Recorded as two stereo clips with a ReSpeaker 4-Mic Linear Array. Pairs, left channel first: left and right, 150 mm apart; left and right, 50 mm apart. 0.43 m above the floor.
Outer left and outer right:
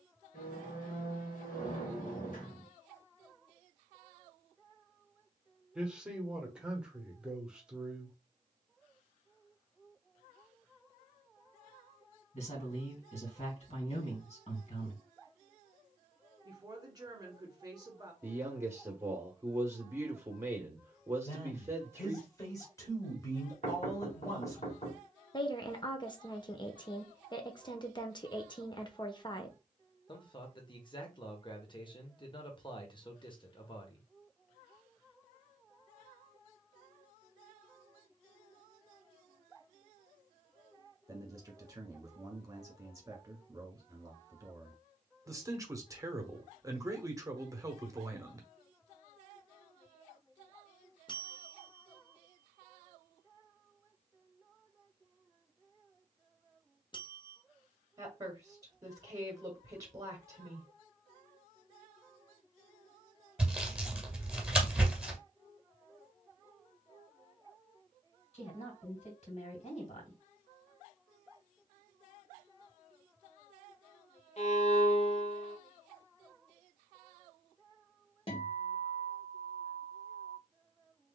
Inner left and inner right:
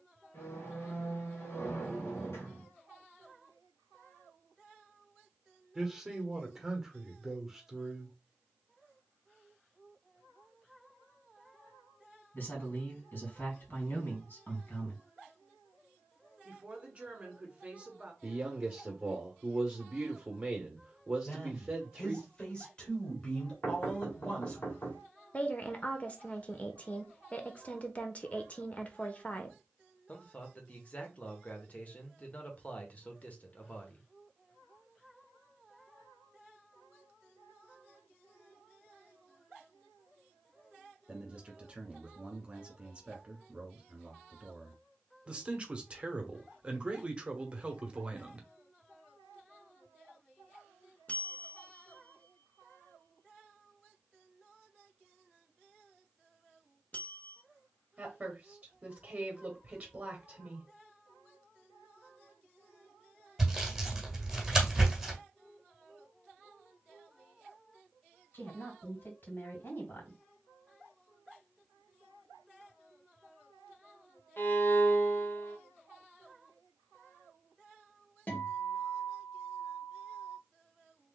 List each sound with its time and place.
0.3 s a squeak: 70° left (ahead or behind), 1.8 m
5.8 s a man speaking: 5° right (ahead or behind), 1.5 m
12.3 s a man speaking: 50° left (ahead or behind), 3 m
16.4 s a woman speaking: 25° right (ahead or behind), 1.7 m
18.2 s a man speaking: 15° right (ahead or behind), 1.1 m
21.2 s a man speaking: 20° left (ahead or behind), 2 m
23.6 s knocking: 50° left (ahead or behind), 2.5 m
25.3 s a woman speaking: 30° left (ahead or behind), 0.9 m
30.1 s a man speaking: 35° left (ahead or behind), 1.2 m
41.1 s a man speaking: 25° right (ahead or behind), 1.8 m
45.3 s a man speaking: 20° right (ahead or behind), 1.1 m
51.1 s a bell: 35° left (ahead or behind), 0.9 m
58.0 s a woman speaking: 25° right (ahead or behind), 1.2 m
63.4 s sawing: 10° right (ahead or behind), 1.7 m
68.3 s a woman speaking: 50° left (ahead or behind), 3 m
74.4 s a violin: 50° left (ahead or behind), 1.0 m
78.3 s a guitar: 40° left (ahead or behind), 1.7 m